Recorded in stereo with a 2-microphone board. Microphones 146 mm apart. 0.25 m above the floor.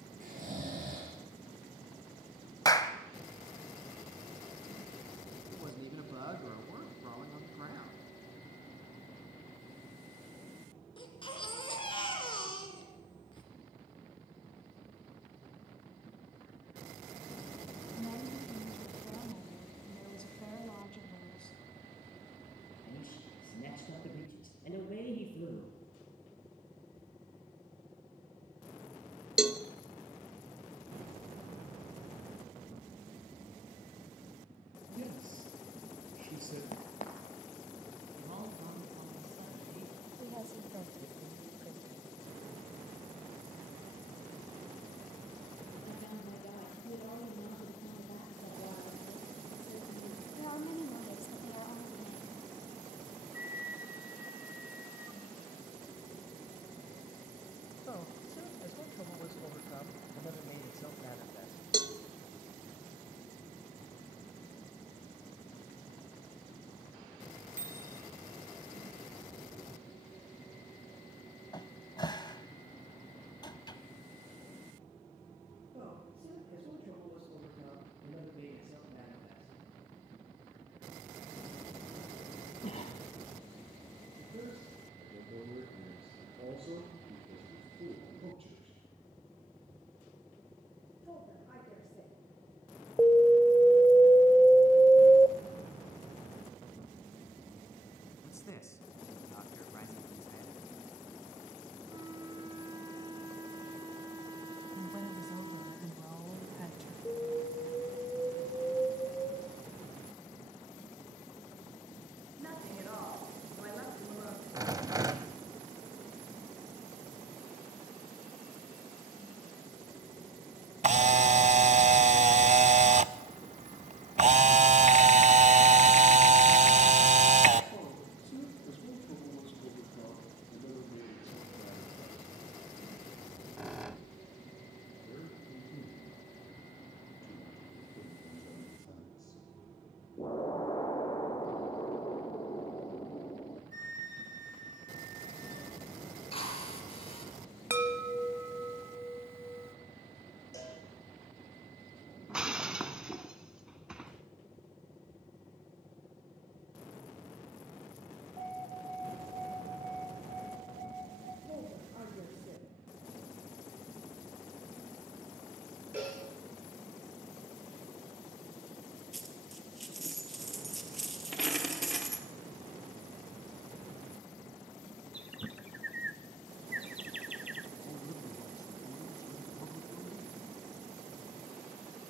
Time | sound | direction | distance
0.2 | snoring | 65° right (ahead or behind) | 7 m
2.6 | a clap | 25° left (ahead or behind) | 1.3 m
5.5 | a man speaking | 30° right (ahead or behind) | 3 m
11.0 | a baby crying | 35° left (ahead or behind) | 3 m
17.9 | a woman speaking | 5° left (ahead or behind) | 3 m
22.8 | a man speaking | 65° left (ahead or behind) | 5.5 m
29.4 | a cowbell | 5° right (ahead or behind) | 0.9 m
34.9 | a woman speaking | 65° right (ahead or behind) | 5.5 m
36.7 | a crack | 55° left (ahead or behind) | 2 m
38.2 | a man speaking | 50° right (ahead or behind) | 2.5 m
40.2 | a woman speaking | 20° right (ahead or behind) | 1.6 m
45.8 | a woman speaking | 55° left (ahead or behind) | 6 m
50.4 | a woman speaking | 40° left (ahead or behind) | 1.7 m
53.3 | a flute | 10° right (ahead or behind) | 2.5 m
57.9 | a man speaking | 25° left (ahead or behind) | 1.2 m
61.7 | a cowbell | 30° right (ahead or behind) | 0.7 m
67.6 | a microwave | 65° right (ahead or behind) | 2.5 m
71.5 | a cupboard door | 30° left (ahead or behind) | 1.0 m
75.7 | a man speaking | 40° right (ahead or behind) | 7 m
82.6 | a cough | 45° left (ahead or behind) | 1.5 m
84.2 | a man speaking | 40° right (ahead or behind) | 6.5 m
91.0 | a woman speaking | 10° right (ahead or behind) | 9.5 m
93.0 | an alarm | 5° left (ahead or behind) | 0.8 m
98.2 | a man speaking | 20° left (ahead or behind) | 2 m
101.9 | a flute | 30° right (ahead or behind) | 1.9 m
104.8 | a woman speaking | centre (ahead or behind) | 1.7 m
107.0 | an alarm | 5° left (ahead or behind) | 6 m
112.4 | a woman speaking | 10° right (ahead or behind) | 4.5 m
114.5 | a rattle | 25° right (ahead or behind) | 0.9 m
120.8 | a camera shutter | 55° right (ahead or behind) | 0.6 m
127.7 | a man speaking | 45° left (ahead or behind) | 8.5 m
133.2 | a squeak | 5° right (ahead or behind) | 0.6 m
135.0 | a man speaking | 25° left (ahead or behind) | 7.5 m
140.2 | an explosion | 30° left (ahead or behind) | 3 m
143.7 | a flute | 65° right (ahead or behind) | 5.5 m
146.3 | a drill | 40° left (ahead or behind) | 3.5 m
147.7 | a chime | 15° right (ahead or behind) | 1.8 m
150.5 | a cowbell | 25° left (ahead or behind) | 5.5 m
152.3 | breaking glass | 5° right (ahead or behind) | 1.5 m
158.4 | an alarm | 35° right (ahead or behind) | 8 m
161.4 | a woman speaking | 50° right (ahead or behind) | 7 m
165.9 | a cowbell | 10° right (ahead or behind) | 9 m
169.1 | a dropped coin | centre (ahead or behind) | 2 m
175.1 | a bird | 5° right (ahead or behind) | 0.6 m
177.8 | a man speaking | 25° left (ahead or behind) | 2 m